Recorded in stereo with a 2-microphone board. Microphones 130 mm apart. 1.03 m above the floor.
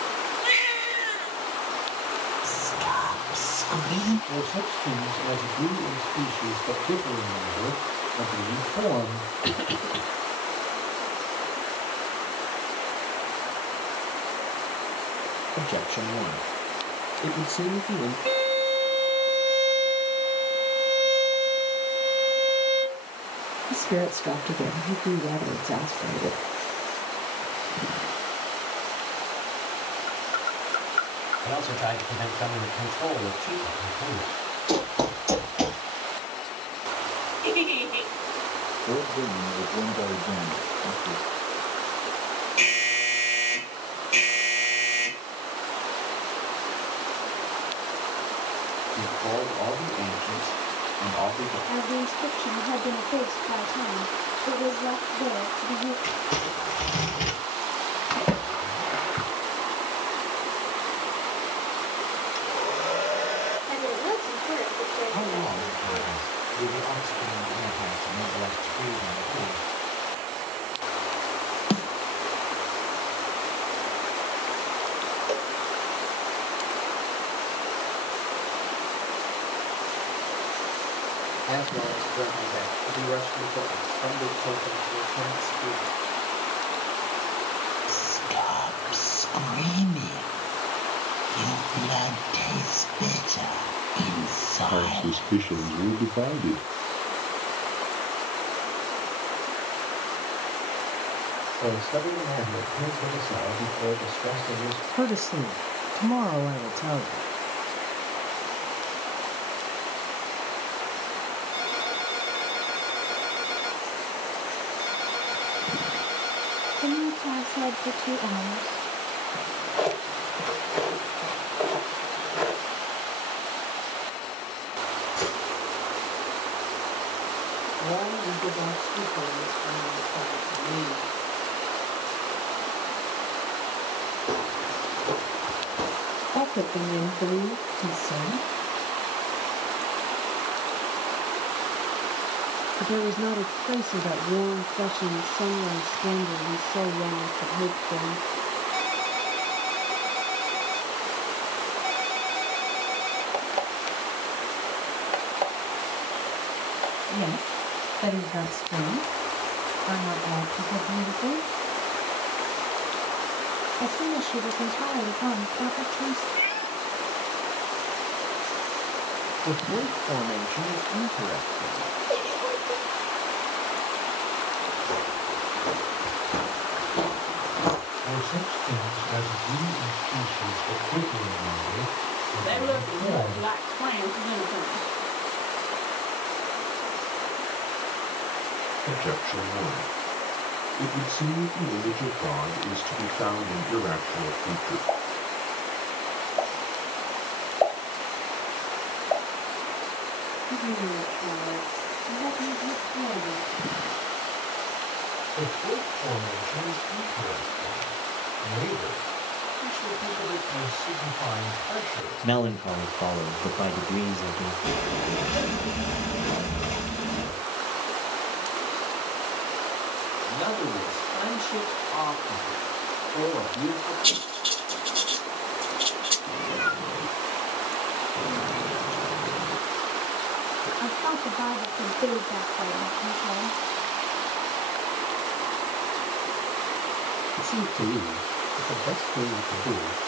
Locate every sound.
0.4 s a baby crying: 60° left (ahead or behind), 2.5 m
2.4 s whispering: centre (ahead or behind), 1.3 m
4.3 s a man speaking: 50° left (ahead or behind), 1.9 m
9.4 s a cough: 10° left (ahead or behind), 1.8 m
15.6 s a man speaking: 50° left (ahead or behind), 0.7 m
18.2 s a violin: 55° right (ahead or behind), 0.5 m
23.7 s a woman speaking: 15° right (ahead or behind), 1.6 m
30.1 s tapping: 70° left (ahead or behind), 0.9 m
31.4 s a man speaking: 25° left (ahead or behind), 2.5 m
34.7 s running footsteps: 40° right (ahead or behind), 1.6 m; by 35.8 s 5° left (ahead or behind), 1.0 m
37.4 s a giggle: 20° right (ahead or behind), 1.8 m
38.9 s a man speaking: 45° left (ahead or behind), 1.3 m
42.6 s an alarm: 55° right (ahead or behind), 1.2 m
49.0 s a man speaking: 20° right (ahead or behind), 1.8 m
51.7 s a woman speaking: 65° left (ahead or behind), 2.5 m
56.0 s crumpling: 80° left, 1.7 m
58.1 s a splash: 5° left (ahead or behind), 1.6 m
62.4 s a hair dryer: 75° left (ahead or behind), 3.5 m
63.7 s a woman speaking: 30° left (ahead or behind), 2.5 m
65.1 s a man speaking: 70° left (ahead or behind), 3 m
71.7 s a snare drum: 50° left (ahead or behind), 0.5 m
75.3 s a cowbell: 60° right (ahead or behind), 0.6 m
81.5 s a man speaking: 25° left (ahead or behind), 2.0 m
87.9 s whispering: 50° left (ahead or behind), 0.6 m
94.7 s a man speaking: 70° right (ahead or behind), 0.8 m
101.6 s a man speaking: 35° left (ahead or behind), 2 m
105.0 s a woman speaking: 20° right (ahead or behind), 0.6 m
111.5 s a ringtone: 30° left (ahead or behind), 1.8 m
116.8 s a woman speaking: 35° right (ahead or behind), 1.1 m
119.3 s a drawer: centre (ahead or behind), 2 m
125.2 s a gunshot: 25° left (ahead or behind), 2 m
127.8 s a woman speaking: 40° left (ahead or behind), 2 m
134.3 s footsteps: 35° right (ahead or behind), 1.2 m; by 136.0 s 45° right (ahead or behind), 1.8 m
136.3 s a woman speaking: 55° left (ahead or behind), 1.4 m
142.8 s a woman speaking: 35° right (ahead or behind), 0.6 m
148.7 s a ringtone: 10° left (ahead or behind), 3 m
153.3 s an alarm clock: 85° right, 0.9 m
157.1 s a woman speaking: 20° right (ahead or behind), 1.8 m
163.8 s a woman speaking: 5° right (ahead or behind), 1.0 m
166.4 s a cat meowing: 50° left (ahead or behind), 1.2 m
169.4 s a man speaking: 15° right (ahead or behind), 0.8 m
172.1 s a giggle: 5° left (ahead or behind), 1.3 m
174.7 s footsteps: 70° left (ahead or behind), 3 m; by 177.8 s 20° left (ahead or behind), 1.7 m
178.0 s a man speaking: 80° left, 3 m
182.4 s a woman speaking: 40° left (ahead or behind), 1.9 m
188.9 s a man speaking: 10° left (ahead or behind), 1.8 m
194.9 s a pop: 15° left (ahead or behind), 2.5 m
200.5 s a woman speaking: 75° left (ahead or behind), 2.5 m
205.3 s a man speaking: 10° left (ahead or behind), 3 m
212.2 s a man speaking: 60° left (ahead or behind), 0.9 m
214.6 s breathing: 70° left (ahead or behind), 2.5 m
220.3 s a man speaking: 45° left (ahead or behind), 2.5 m
224.0 s writing: 45° right (ahead or behind), 0.9 m
226.3 s a cat meowing: 25° left (ahead or behind), 1.4 m
230.8 s a woman speaking: 5° right (ahead or behind), 1.5 m
237.4 s a man speaking: 5° left (ahead or behind), 1.6 m